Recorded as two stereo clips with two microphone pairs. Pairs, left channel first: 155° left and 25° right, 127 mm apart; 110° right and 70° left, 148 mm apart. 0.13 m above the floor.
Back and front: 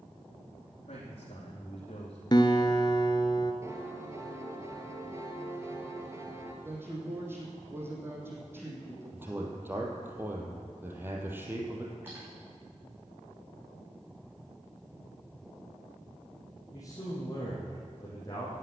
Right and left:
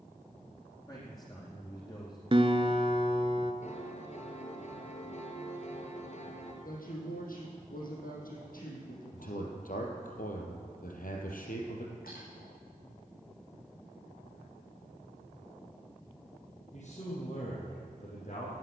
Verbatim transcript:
Frankenstein, who was dozing. That your lordship was about to treat me. Until a dark coil that had the shape of a... You soon learned that the Valkyrie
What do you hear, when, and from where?
0.9 s a man speaking: 170° right, 4.5 m
2.3 s a guitar: 115° left, 1.3 m
3.6 s a piano: 90° right, 3 m
6.6 s a man speaking: 100° right, 5 m
9.1 s a man speaking: 100° right, 3 m
12.0 s a splash: 100° right, 6.5 m
16.7 s a man speaking: 145° right, 4.5 m